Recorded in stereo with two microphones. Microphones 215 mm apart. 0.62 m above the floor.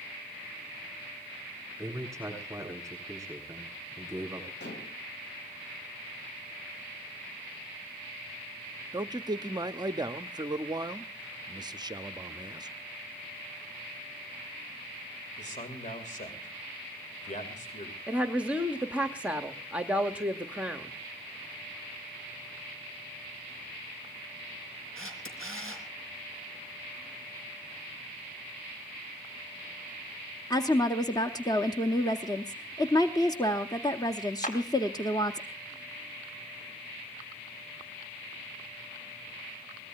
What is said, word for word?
Avery tried politely to appreciate them, and gave up. Don't you think he might lie down for a little while? Missus Schallibaum asked. The sun now set. The atmosphere... It had resumed the pack saddle, idolatry of the crown. As her mother was about to go into a new residence, it might be as well that that residence should be fitted to the wants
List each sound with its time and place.
1.8 s a man speaking: 15° right (ahead or behind), 7.5 m
4.6 s dishes clattering: 55° left (ahead or behind), 2.5 m
8.9 s a man speaking: 20° right (ahead or behind), 0.6 m
15.4 s a man speaking: 35° left (ahead or behind), 2.5 m
18.1 s a woman speaking: 5° right (ahead or behind), 0.9 m
24.9 s a camera shutter: 80° left, 4 m
30.5 s a woman speaking: 20° left (ahead or behind), 0.8 m
34.4 s a clap: 35° left (ahead or behind), 4 m